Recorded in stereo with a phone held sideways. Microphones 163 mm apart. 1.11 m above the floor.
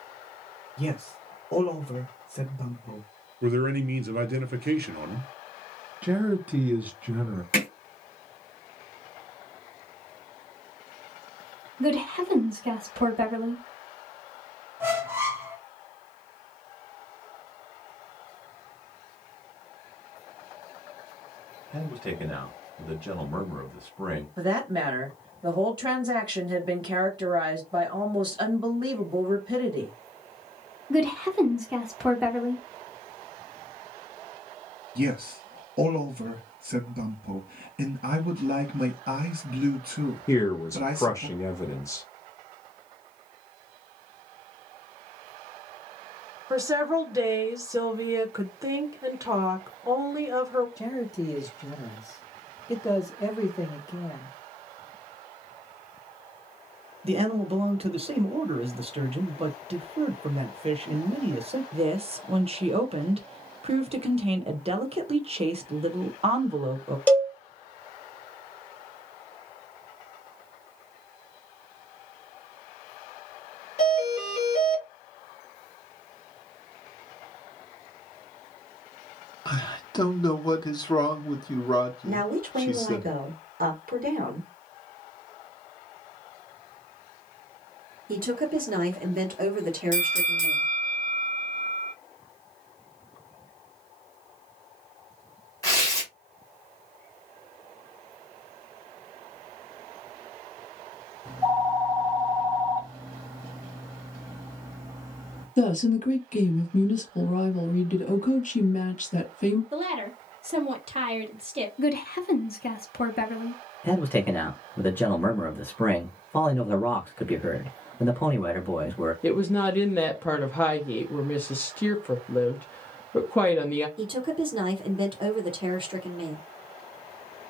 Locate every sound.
0.8 s a man speaking: 40° left (ahead or behind), 0.7 m
3.4 s a man speaking: 80° right, 0.6 m
6.0 s a man speaking: 10° right (ahead or behind), 0.6 m
7.5 s hammering: 65° left (ahead or behind), 1.3 m
11.8 s a woman speaking: 65° right (ahead or behind), 1.4 m
14.8 s a squeak: 15° right (ahead or behind), 0.6 m
21.7 s a man speaking: 10° left (ahead or behind), 1.0 m
24.4 s a woman speaking: 30° right (ahead or behind), 1.5 m
30.9 s a woman speaking: 5° right (ahead or behind), 0.6 m
35.0 s a man speaking: 75° right (ahead or behind), 1.5 m
40.3 s a man speaking: 20° left (ahead or behind), 0.5 m
46.5 s a woman speaking: 20° right (ahead or behind), 0.7 m
50.8 s a man speaking: 20° left (ahead or behind), 1.1 m
57.0 s a man speaking: 40° right (ahead or behind), 0.7 m
61.7 s a woman speaking: 40° right (ahead or behind), 0.6 m
67.1 s a cowbell: 10° left (ahead or behind), 1.0 m
73.8 s a doorbell: 40° left (ahead or behind), 1.5 m
79.5 s a man speaking: 25° left (ahead or behind), 0.7 m
82.0 s a woman speaking: 65° right (ahead or behind), 1.2 m
88.1 s a woman speaking: 65° right (ahead or behind), 1.0 m
89.9 s a bell: 50° right (ahead or behind), 0.5 m
95.6 s tearing paper: 20° left (ahead or behind), 1.0 m
101.2 s a phone ringing: 20° right (ahead or behind), 1.3 m
105.6 s a woman speaking: 50° left (ahead or behind), 1.0 m
109.7 s a woman speaking: 40° right (ahead or behind), 1.0 m
111.8 s a woman speaking: 70° left (ahead or behind), 0.7 m
113.8 s a man speaking: 10° left (ahead or behind), 0.9 m
119.2 s a woman speaking: 10° left (ahead or behind), 0.5 m
124.0 s a woman speaking: 30° right (ahead or behind), 0.7 m